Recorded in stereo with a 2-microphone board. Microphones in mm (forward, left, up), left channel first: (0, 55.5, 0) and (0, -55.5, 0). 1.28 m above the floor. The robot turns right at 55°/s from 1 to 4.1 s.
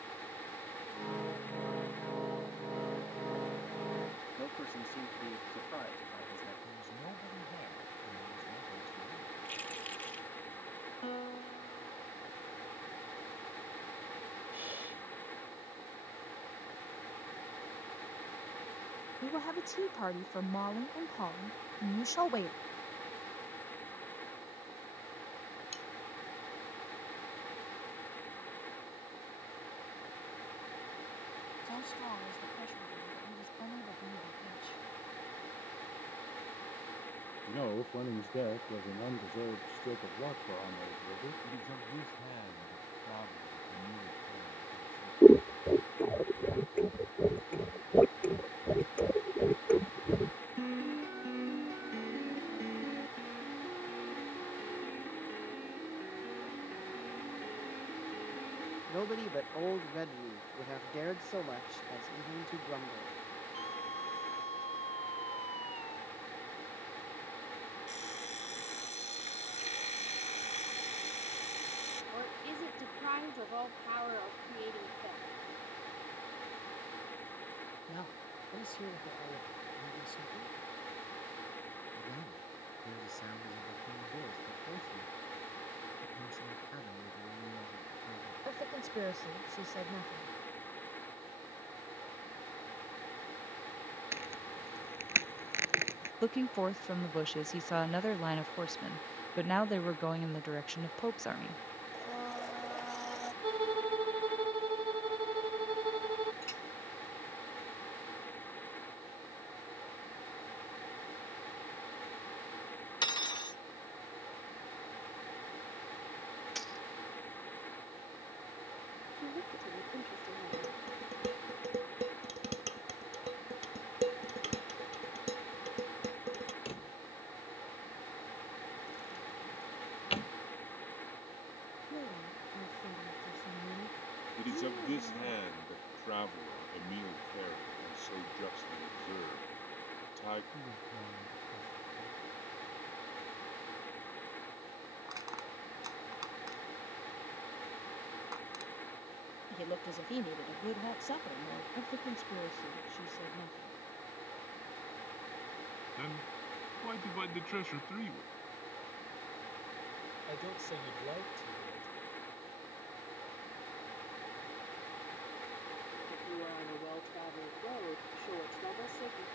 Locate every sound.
4.4 s a man speaking: 20° left (ahead or behind)
6.6 s a man speaking: 75° left (ahead or behind)
9.4 s keys jangling: 15° left (ahead or behind)
11.0 s a piano: 65° left (ahead or behind)
14.5 s breathing: 15° right (ahead or behind)
19.2 s a woman speaking: 30° left (ahead or behind)
25.7 s cutlery clinking: 80° right
31.6 s a woman speaking: 50° left (ahead or behind)
37.5 s a man speaking: 65° left (ahead or behind)
41.4 s a man speaking: 55° left (ahead or behind)
45.2 s scissors: 15° left (ahead or behind)
50.6 s a piano: 25° right (ahead or behind)
53.2 s a piano: 15° right (ahead or behind)
58.9 s a man speaking: 5° left (ahead or behind)
63.5 s a scream: 75° left (ahead or behind)
67.9 s an alarm clock: 80° left
72.1 s a woman speaking: 65° right (ahead or behind)
77.9 s a man speaking: 50° left (ahead or behind)
82.0 s a man speaking: 35° left (ahead or behind)
88.5 s a woman speaking: 30° right (ahead or behind)
94.1 s a crack: 20° right (ahead or behind)
96.2 s a woman speaking: 5° left (ahead or behind)
101.9 s a blender: 5° left (ahead or behind)
103.4 s a violin: 55° right (ahead or behind)
106.4 s a clink: 25° left (ahead or behind)
113.0 s cutlery clinking: 45° left (ahead or behind)
116.5 s a dropped coin: centre (ahead or behind)
119.2 s a woman speaking: 80° right
120.5 s dishes clattering: 85° right
126.7 s a drawer: 65° left (ahead or behind)
131.9 s a woman speaking: 80° left
134.4 s a man speaking: 75° left (ahead or behind)
140.5 s a man speaking: 30° right (ahead or behind)
145.1 s crushing: 35° right (ahead or behind)
149.5 s a woman speaking: 70° left (ahead or behind)
151.8 s a woman speaking: 80° left
156.0 s a man speaking: 5° left (ahead or behind)
160.3 s a man speaking: 75° right (ahead or behind)
166.1 s a woman speaking: 55° left (ahead or behind)